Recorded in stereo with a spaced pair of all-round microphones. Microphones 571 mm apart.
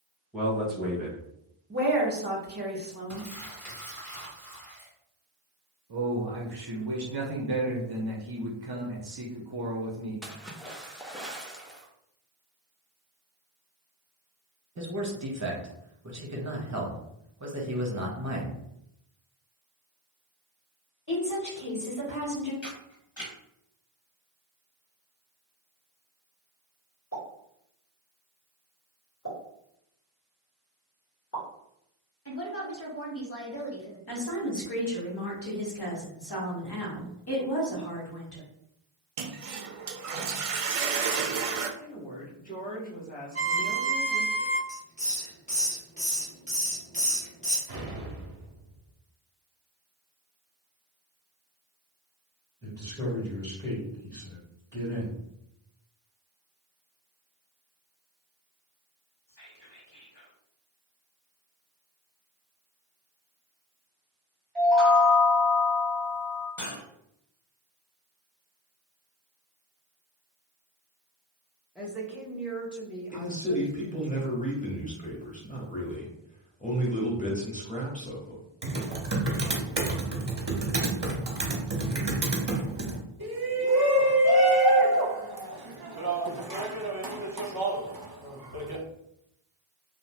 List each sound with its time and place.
0.3 s a man speaking: centre (ahead or behind), 1.1 m
1.7 s a woman speaking: 15° right (ahead or behind), 0.9 m
3.1 s crumpling: 5° right (ahead or behind), 1.6 m
5.9 s a man speaking: 45° right (ahead or behind), 0.5 m
10.2 s a splash: centre (ahead or behind), 0.5 m
14.8 s a man speaking: 30° right (ahead or behind), 0.8 m
21.1 s a woman speaking: 45° left (ahead or behind), 1.1 m
22.6 s a camera shutter: 50° left (ahead or behind), 1.2 m
27.1 s a pop: 35° left (ahead or behind), 1.6 m
32.2 s a woman speaking: 25° left (ahead or behind), 1.0 m
34.1 s a woman speaking: 40° left (ahead or behind), 1.1 m
39.2 s a toilet flushing: 70° right (ahead or behind), 0.5 m
41.8 s a woman speaking: 15° left (ahead or behind), 1.0 m
43.4 s a violin: 10° left (ahead or behind), 0.5 m
44.7 s a hiss: 15° left (ahead or behind), 0.9 m
47.7 s an explosion: 40° right (ahead or behind), 0.8 m
52.6 s a man speaking: 5° left (ahead or behind), 1.7 m
59.3 s whispering: 50° left (ahead or behind), 0.9 m
64.5 s a chime: centre (ahead or behind), 1.3 m
66.6 s cutlery clinking: 60° left (ahead or behind), 1.2 m
71.8 s a woman speaking: centre (ahead or behind), 0.9 m
73.1 s a man speaking: 15° left (ahead or behind), 0.9 m
78.6 s typing on a keyboard: 50° right (ahead or behind), 0.7 m
83.2 s a shout: 40° right (ahead or behind), 0.7 m